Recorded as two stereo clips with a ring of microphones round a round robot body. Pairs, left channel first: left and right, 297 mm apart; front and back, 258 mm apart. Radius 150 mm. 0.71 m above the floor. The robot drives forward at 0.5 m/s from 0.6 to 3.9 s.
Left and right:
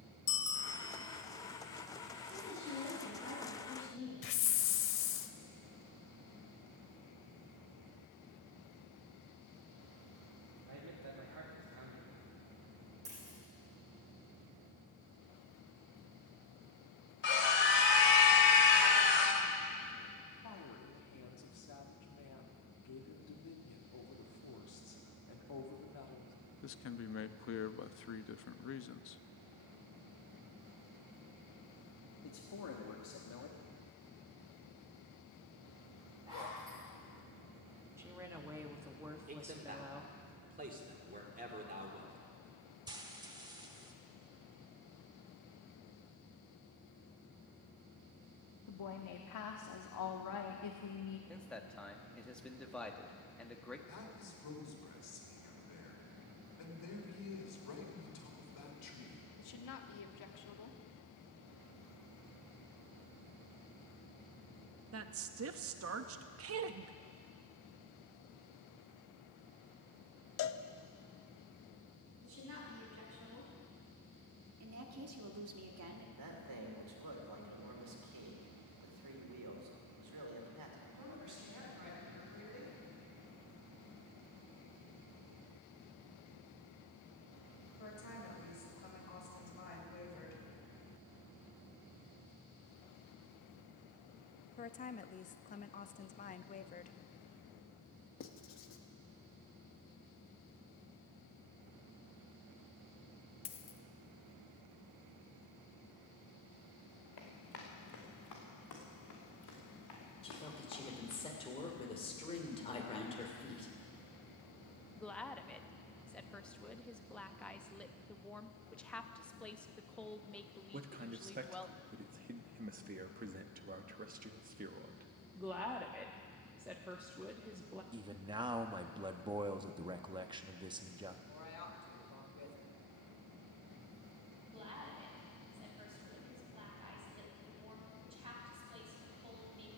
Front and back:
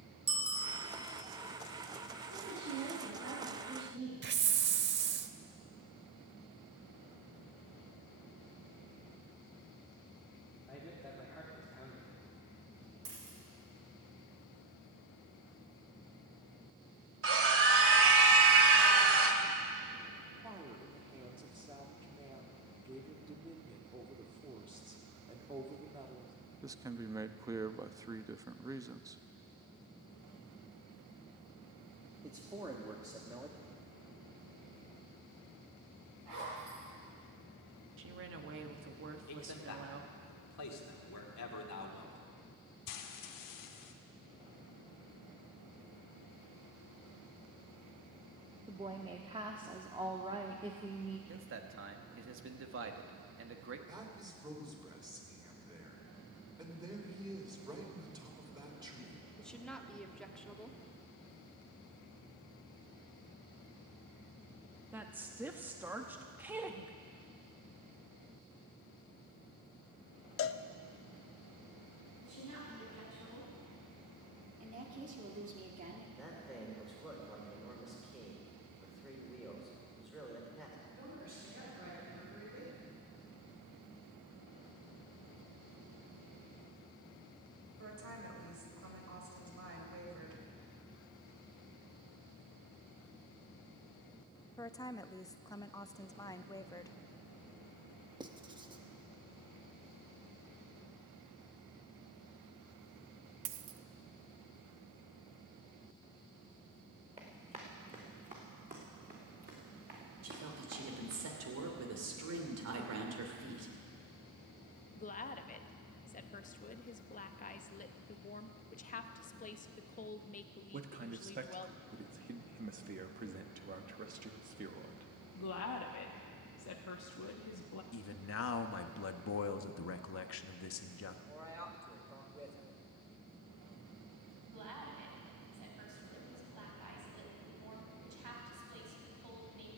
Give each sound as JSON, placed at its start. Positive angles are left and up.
{"t": 0.3, "sound": "a bicycle bell", "azimuth_deg": 110, "distance_m": 5.5}
{"t": 2.3, "sound": "a woman speaking", "azimuth_deg": 165, "distance_m": 7.5}
{"t": 4.2, "sound": "a hiss", "azimuth_deg": 135, "distance_m": 0.7}
{"t": 10.7, "sound": "a man speaking", "azimuth_deg": -90, "distance_m": 1.6}
{"t": 13.1, "sound": "a dropped coin", "azimuth_deg": -160, "distance_m": 6.0}
{"t": 17.2, "sound": "a scream", "azimuth_deg": 145, "distance_m": 2.5}
{"t": 20.4, "sound": "a woman speaking", "azimuth_deg": 110, "distance_m": 1.4}
{"t": 26.6, "sound": "a man speaking", "azimuth_deg": 110, "distance_m": 0.6}
{"t": 32.2, "sound": "a man speaking", "azimuth_deg": 105, "distance_m": 1.3}
{"t": 36.2, "sound": "a zipper", "azimuth_deg": -170, "distance_m": 6.5}
{"t": 38.0, "sound": "a woman speaking", "azimuth_deg": -170, "distance_m": 1.4}
{"t": 39.3, "sound": "a man speaking", "azimuth_deg": -25, "distance_m": 1.8}
{"t": 42.9, "sound": "frying", "azimuth_deg": -15, "distance_m": 1.0}
{"t": 48.7, "sound": "a woman speaking", "azimuth_deg": 110, "distance_m": 1.1}
{"t": 51.3, "sound": "a man speaking", "azimuth_deg": 175, "distance_m": 1.3}
{"t": 53.9, "sound": "a man speaking", "azimuth_deg": 105, "distance_m": 3.5}
{"t": 59.4, "sound": "a woman speaking", "azimuth_deg": 85, "distance_m": 1.5}
{"t": 64.9, "sound": "a woman speaking", "azimuth_deg": -100, "distance_m": 0.7}
{"t": 70.4, "sound": "a cowbell", "azimuth_deg": 40, "distance_m": 0.7}
{"t": 72.2, "sound": "a woman speaking", "azimuth_deg": -135, "distance_m": 6.0}
{"t": 74.6, "sound": "a woman speaking", "azimuth_deg": -120, "distance_m": 1.8}
{"t": 76.2, "sound": "a man speaking", "azimuth_deg": -90, "distance_m": 2.5}
{"t": 80.9, "sound": "a man speaking", "azimuth_deg": -115, "distance_m": 6.0}
{"t": 87.8, "sound": "a woman speaking", "azimuth_deg": 150, "distance_m": 4.0}
{"t": 94.6, "sound": "a woman speaking", "azimuth_deg": 60, "distance_m": 0.5}
{"t": 98.2, "sound": "writing", "azimuth_deg": 115, "distance_m": 1.0}
{"t": 103.5, "sound": "a dropped coin", "azimuth_deg": 165, "distance_m": 0.7}
{"t": 107.2, "sound": "running footsteps", "azimuth_deg": 115, "distance_m": 4.5}
{"t": 110.2, "sound": "a woman speaking", "azimuth_deg": 160, "distance_m": 2.5}
{"t": 115.0, "sound": "a woman speaking", "azimuth_deg": 5, "distance_m": 0.7}
{"t": 120.7, "sound": "a man speaking", "azimuth_deg": -140, "distance_m": 0.9}
{"t": 125.3, "sound": "a woman speaking", "azimuth_deg": -5, "distance_m": 0.8}
{"t": 127.9, "sound": "a man speaking", "azimuth_deg": -20, "distance_m": 0.7}
{"t": 131.3, "sound": "a woman speaking", "azimuth_deg": 100, "distance_m": 2.5}
{"t": 134.5, "sound": "a woman speaking", "azimuth_deg": -160, "distance_m": 4.0}